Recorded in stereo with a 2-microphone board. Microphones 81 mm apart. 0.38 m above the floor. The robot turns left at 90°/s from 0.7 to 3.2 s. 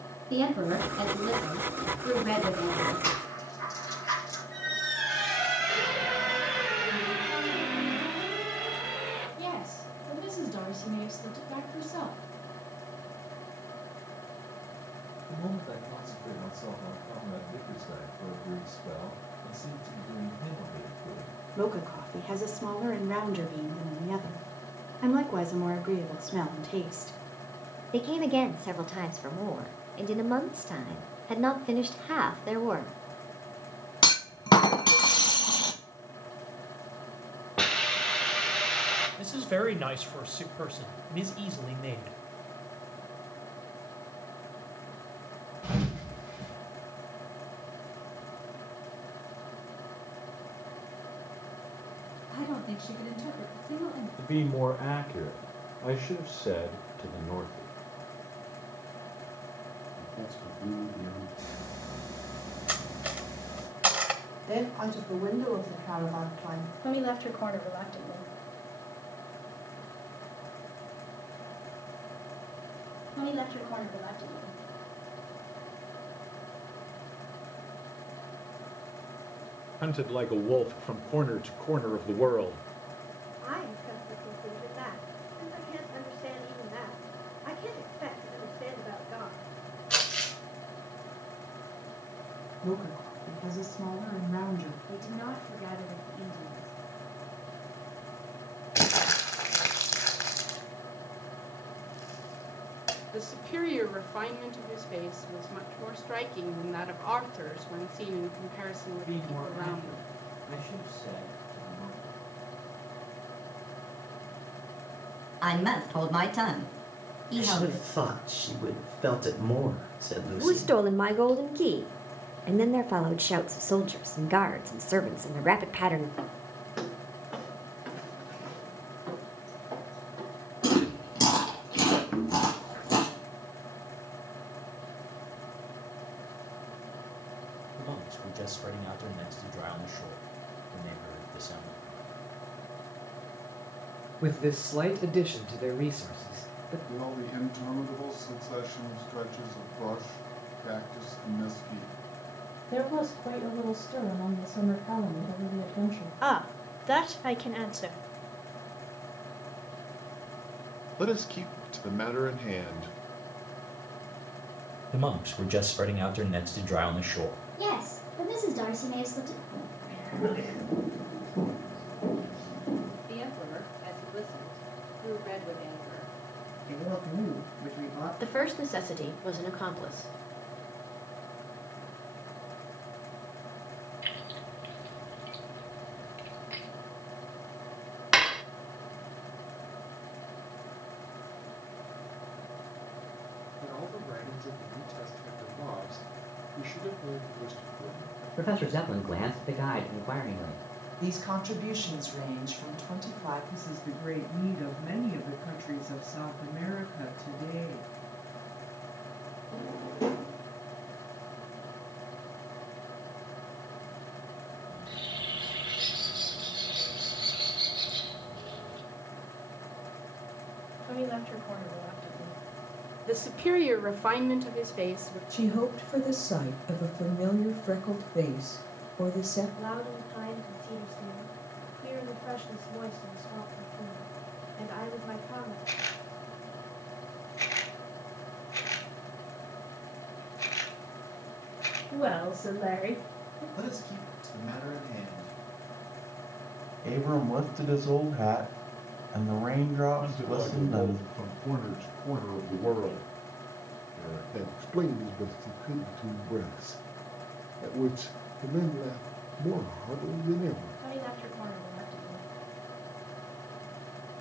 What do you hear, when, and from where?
0.3 s a woman speaking: 55° right, 4.5 m; by 3.0 s 95° left, 4.5 m
3.0 s a rattle: 30° left (ahead or behind), 7 m; by 4.4 s 45° left (ahead or behind), 7 m
4.5 s a squeak: centre (ahead or behind), 4.5 m
9.4 s a woman speaking: 75° left (ahead or behind), 4 m
15.3 s a man speaking: 50° left (ahead or behind), 5 m
21.6 s a woman speaking: 15° right (ahead or behind), 1.3 m
27.9 s a woman speaking: 15° right (ahead or behind), 1.0 m
34.0 s a clunk: 65° left (ahead or behind), 0.6 m
37.6 s a hiss: 10° left (ahead or behind), 1.9 m
39.2 s a man speaking: 15° right (ahead or behind), 1.2 m
45.6 s a thud: 20° right (ahead or behind), 3 m
52.3 s a woman speaking: 65° left (ahead or behind), 3 m
54.2 s a man speaking: 40° left (ahead or behind), 1.0 m
60.0 s a man speaking: 60° left (ahead or behind), 5 m
61.4 s a hiss: 50° left (ahead or behind), 7.5 m
62.7 s cutlery clinking: 20° right (ahead or behind), 1.1 m
64.5 s a woman speaking: 35° right (ahead or behind), 3.5 m
66.8 s a woman speaking: 55° left (ahead or behind), 1.7 m
73.2 s a woman speaking: 75° left (ahead or behind), 5.5 m
79.8 s a man speaking: 10° left (ahead or behind), 0.8 m
83.4 s a woman speaking: 20° right (ahead or behind), 1.4 m
89.9 s crumpling: 10° left (ahead or behind), 3 m
92.6 s a woman speaking: 45° left (ahead or behind), 3 m
94.9 s a woman speaking: 40° left (ahead or behind), 3.5 m
98.8 s crumpling: 40° left (ahead or behind), 1.5 m
103.1 s a woman speaking: 5° right (ahead or behind), 1.3 m
109.0 s a man speaking: 35° left (ahead or behind), 5 m
115.4 s a woman speaking: 5° right (ahead or behind), 3 m
117.4 s a man speaking: 25° right (ahead or behind), 1.8 m
120.4 s a woman speaking: 25° right (ahead or behind), 0.9 m
126.2 s footsteps: 5° left (ahead or behind), 2.5 m; by 130.8 s 55° right (ahead or behind), 2.5 m
130.6 s chewing: 60° left (ahead or behind), 4 m
132.1 s knocking: 10° left (ahead or behind), 1.9 m
137.8 s a man speaking: 55° right (ahead or behind), 1.7 m
144.2 s a man speaking: 20° right (ahead or behind), 1.2 m
146.9 s a man speaking: 55° left (ahead or behind), 2.5 m
152.7 s a woman speaking: 40° left (ahead or behind), 6 m
156.2 s a woman speaking: 5° right (ahead or behind), 0.9 m
161.0 s a man speaking: 15° left (ahead or behind), 0.8 m
164.9 s a man speaking: 25° right (ahead or behind), 1.8 m
167.6 s a woman speaking: 45° left (ahead or behind), 6.5 m
169.5 s footsteps: 10° left (ahead or behind), 3 m; by 173.0 s 85° left, 3 m
173.1 s a woman speaking: 20° left (ahead or behind), 5.5 m
176.7 s a man speaking: 25° left (ahead or behind), 5 m
178.2 s a woman speaking: 25° left (ahead or behind), 1.2 m
184.0 s keys jangling: 35° right (ahead or behind), 1.0 m
188.1 s dishes clattering: 5° right (ahead or behind), 0.6 m
193.6 s a man speaking: centre (ahead or behind), 5 m
198.4 s a man speaking: 35° left (ahead or behind), 1.2 m
201.0 s a woman speaking: 60° right (ahead or behind), 2.5 m
203.5 s a woman speaking: 25° left (ahead or behind), 6 m
209.5 s a drawer: 55° left (ahead or behind), 2.5 m
214.7 s a bird: 70° right (ahead or behind), 0.8 m
220.8 s a woman speaking: 20° left (ahead or behind), 2.5 m
223.1 s a woman speaking: 25° right (ahead or behind), 1.0 m
225.3 s a woman speaking: 40° left (ahead or behind), 1.8 m
229.6 s a woman speaking: 20° left (ahead or behind), 4 m
235.7 s a camera shutter: 45° left (ahead or behind), 1.0 m
241.9 s a woman speaking: 25° left (ahead or behind), 3.5 m
243.6 s a man speaking: 45° left (ahead or behind), 3.5 m
246.8 s a man speaking: 40° right (ahead or behind), 2 m
250.0 s a man speaking: 5° right (ahead or behind), 3 m
254.3 s a man speaking: 30° right (ahead or behind), 1.0 m
260.8 s a woman speaking: 20° right (ahead or behind), 3.5 m